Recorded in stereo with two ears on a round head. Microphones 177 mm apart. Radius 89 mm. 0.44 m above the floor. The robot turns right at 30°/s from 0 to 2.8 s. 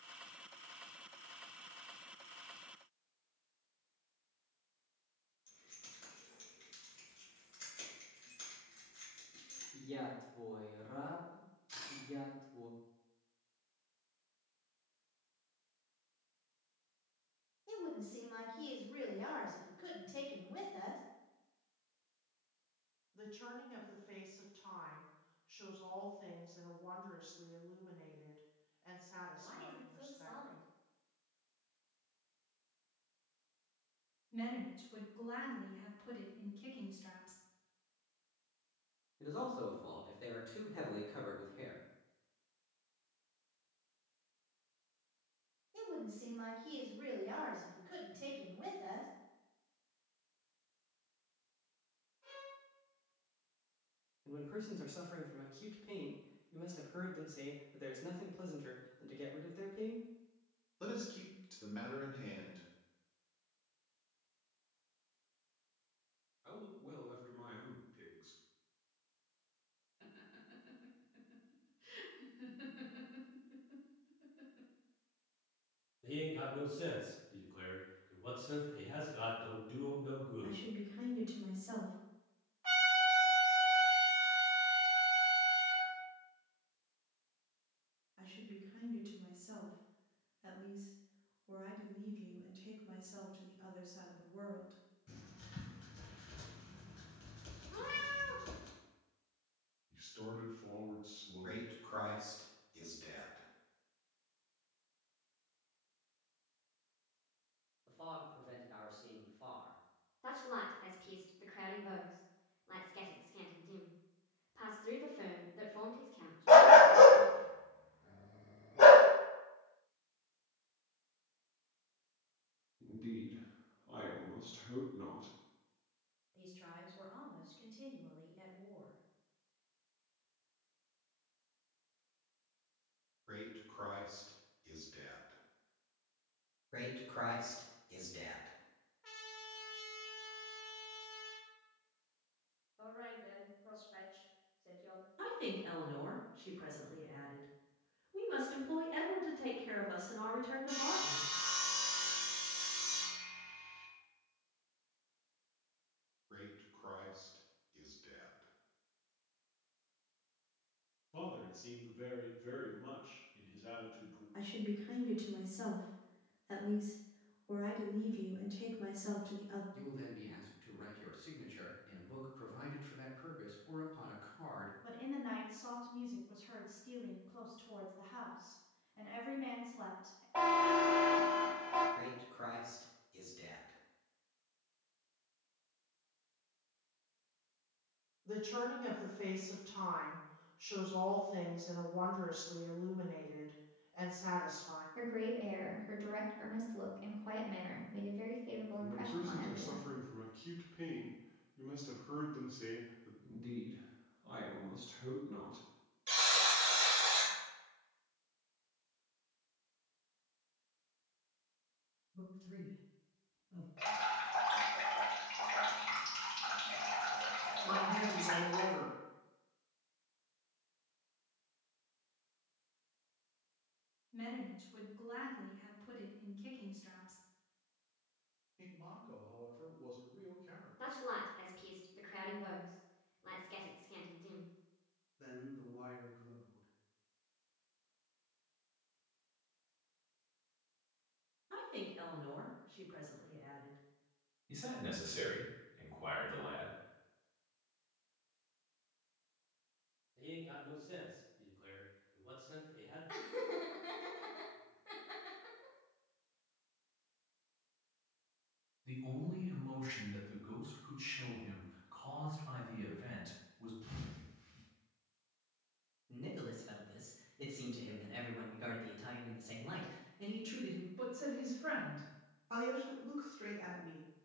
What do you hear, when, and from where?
5.5 s keys jangling: 30° left (ahead or behind), 1.3 m
9.7 s a man speaking: 5° left (ahead or behind), 0.8 m
11.7 s a camera shutter: 35° right (ahead or behind), 1.8 m
17.7 s a woman speaking: 20° left (ahead or behind), 0.8 m
23.1 s a woman speaking: 5° left (ahead or behind), 1.1 m
29.4 s a woman speaking: 10° right (ahead or behind), 2.0 m
34.3 s a woman speaking: 30° left (ahead or behind), 1.2 m
39.2 s a man speaking: 20° left (ahead or behind), 0.7 m
45.7 s a woman speaking: 45° right (ahead or behind), 1.5 m
52.2 s a violin: 5° left (ahead or behind), 1.6 m
54.2 s a man speaking: 15° left (ahead or behind), 0.9 m
60.8 s a man speaking: 5° left (ahead or behind), 0.7 m
66.4 s a man speaking: 10° right (ahead or behind), 1.5 m
70.0 s laughter: 40° right (ahead or behind), 1.4 m
76.0 s a man speaking: 25° left (ahead or behind), 1.0 m
80.4 s a woman speaking: 15° right (ahead or behind), 1.6 m
82.6 s a trumpet: 40° right (ahead or behind), 1.4 m
88.2 s a woman speaking: 45° right (ahead or behind), 1.2 m
95.1 s writing: 40° left (ahead or behind), 1.5 m
97.7 s a cat meowing: 55° left (ahead or behind), 0.8 m
99.9 s a man speaking: 40° right (ahead or behind), 1.6 m
101.4 s a man speaking: 35° left (ahead or behind), 1.6 m
107.9 s a man speaking: 20° right (ahead or behind), 1.2 m
110.2 s a woman speaking: 20° left (ahead or behind), 0.8 m
116.5 s a dog barking: 35° left (ahead or behind), 0.6 m
122.8 s a man speaking: 15° right (ahead or behind), 1.4 m
126.3 s a woman speaking: centre (ahead or behind), 1.1 m
133.3 s a man speaking: 15° right (ahead or behind), 1.9 m
136.7 s a man speaking: 35° left (ahead or behind), 1.7 m
139.0 s a trumpet: centre (ahead or behind), 0.8 m
142.8 s a woman speaking: 5° left (ahead or behind), 1.6 m
145.2 s a woman speaking: 30° right (ahead or behind), 1.5 m
150.7 s sawing: 35° right (ahead or behind), 1.3 m
156.3 s a man speaking: 25° right (ahead or behind), 0.8 m
161.1 s a man speaking: 35° left (ahead or behind), 0.9 m
164.3 s a woman speaking: 15° left (ahead or behind), 1.1 m
169.7 s a man speaking: 30° left (ahead or behind), 0.8 m
174.8 s a woman speaking: 30° left (ahead or behind), 1.8 m
180.3 s a buzzer: 5° right (ahead or behind), 0.5 m
181.9 s a man speaking: 30° left (ahead or behind), 1.5 m
188.2 s a woman speaking: 20° right (ahead or behind), 1.6 m
194.9 s a woman speaking: 25° right (ahead or behind), 0.8 m
198.8 s a man speaking: 10° left (ahead or behind), 1.5 m
203.2 s a man speaking: 45° right (ahead or behind), 1.4 m
206.1 s a buzzer: 40° right (ahead or behind), 1.5 m
212.1 s a man speaking: 5° right (ahead or behind), 2.0 m
213.8 s dripping: centre (ahead or behind), 1.6 m
217.6 s a woman speaking: 20° right (ahead or behind), 0.9 m
224.1 s a woman speaking: centre (ahead or behind), 1.6 m
228.6 s a man speaking: 10° right (ahead or behind), 1.2 m
230.8 s a woman speaking: 25° left (ahead or behind), 0.7 m
235.2 s a man speaking: 35° left (ahead or behind), 1.4 m
241.5 s a woman speaking: 45° right (ahead or behind), 1.0 m
244.5 s a man speaking: 15° right (ahead or behind), 2.0 m
250.2 s a man speaking: 20° right (ahead or behind), 1.7 m
253.1 s laughter: 15° left (ahead or behind), 0.9 m
258.9 s a man speaking: 20° right (ahead or behind), 1.8 m
263.8 s a thud: 35° right (ahead or behind), 1.2 m
266.1 s a man speaking: 20° right (ahead or behind), 1.1 m
271.0 s a woman speaking: 45° right (ahead or behind), 1.6 m
272.5 s a woman speaking: 30° right (ahead or behind), 1.0 m